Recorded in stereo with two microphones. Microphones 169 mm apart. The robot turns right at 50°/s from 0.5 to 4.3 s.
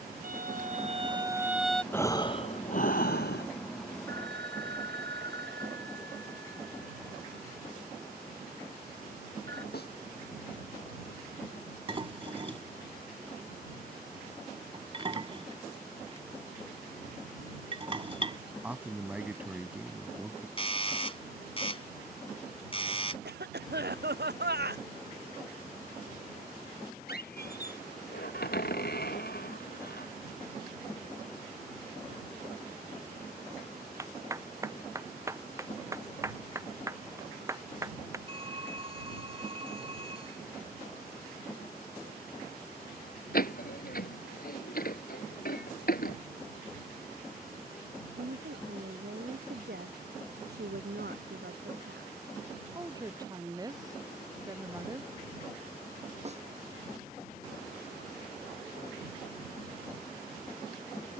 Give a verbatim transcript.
Often the migratory game will go she would not give up her task. "Hold her tongue, miss," said her mother.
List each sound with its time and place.
0.2 s a violin: 60° right; by 1.8 s 5° left
1.9 s breathing: 15° left; by 3.5 s 90° left
4.1 s a phone ringing: 85° right; by 9.6 s 80° right
9.7 s a snare drum: 75° left (ahead or behind)
11.9 s dishes clattering: 35° right (ahead or behind)
18.6 s a man speaking: 10° right (ahead or behind)
20.6 s a doorbell: 35° left (ahead or behind)
23.2 s a cough: 80° right
27.1 s a squeak: 70° left (ahead or behind)
34.0 s a clap: 20° right (ahead or behind)
38.3 s a phone ringing: 35° right (ahead or behind)
43.3 s a door slam: 65° left (ahead or behind)
48.2 s a woman speaking: 80° right
52.8 s a woman speaking: 20° right (ahead or behind)
56.2 s a snare drum: 40° right (ahead or behind)